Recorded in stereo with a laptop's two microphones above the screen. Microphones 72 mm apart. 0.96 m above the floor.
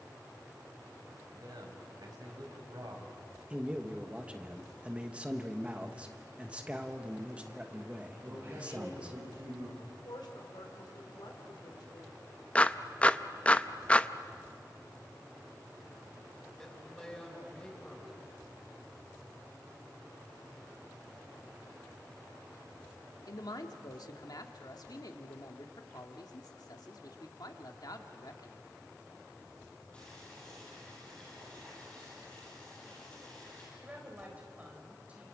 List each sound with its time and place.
1.3 s a man speaking: 70° right (ahead or behind), 5 m
3.5 s a man speaking: 15° right (ahead or behind), 1.2 m
8.2 s a man speaking: 35° right (ahead or behind), 9 m
9.8 s a woman speaking: 80° left, 4 m
12.6 s a clap: 15° left (ahead or behind), 0.6 m
16.6 s a woman speaking: 15° left (ahead or behind), 9.5 m
23.3 s a man speaking: 65° left (ahead or behind), 1.7 m
29.9 s boiling: 15° left (ahead or behind), 10 m
33.8 s a woman speaking: 20° right (ahead or behind), 4 m